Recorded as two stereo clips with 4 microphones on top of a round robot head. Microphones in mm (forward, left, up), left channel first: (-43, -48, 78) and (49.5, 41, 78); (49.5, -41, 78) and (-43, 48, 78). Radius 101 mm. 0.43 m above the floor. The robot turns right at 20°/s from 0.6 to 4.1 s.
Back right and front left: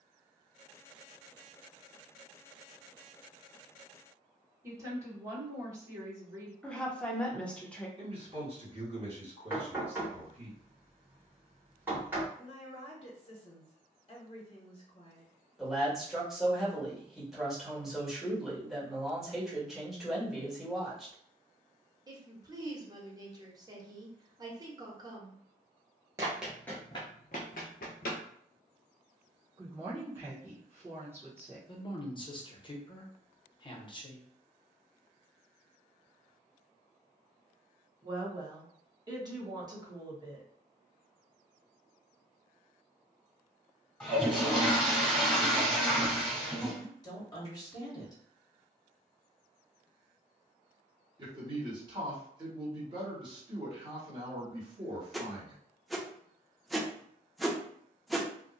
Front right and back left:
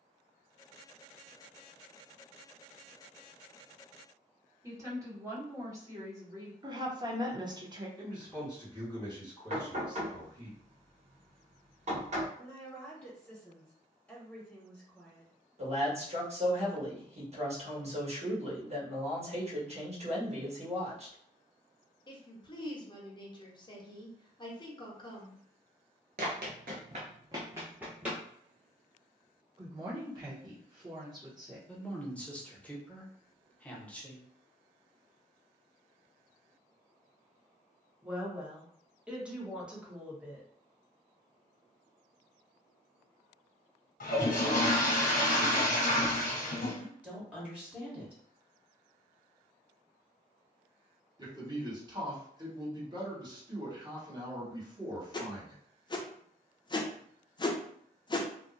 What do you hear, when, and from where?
4.6 s a woman speaking: 90° left, 1.6 m
6.6 s a woman speaking: 150° left, 0.9 m
8.0 s a man speaking: 85° left, 1.6 m
9.5 s knocking: 115° left, 1.5 m
12.4 s a woman speaking: 120° right, 1.0 m
15.6 s a man speaking: 130° left, 1.5 m
22.1 s a woman speaking: 5° right, 1.0 m
26.2 s running footsteps: 115° left, 0.5 m; by 28.2 s 140° right, 0.9 m
29.6 s a woman speaking: 105° left, 1.0 m
31.7 s a man speaking: 120° right, 0.9 m
38.0 s a woman speaking: 60° left, 1.1 m
44.0 s a toilet flushing: 50° right, 1.1 m
46.7 s a woman speaking: 150° right, 1.4 m
51.2 s a man speaking: 90° left, 1.8 m
55.1 s a whoosh: 45° right, 0.6 m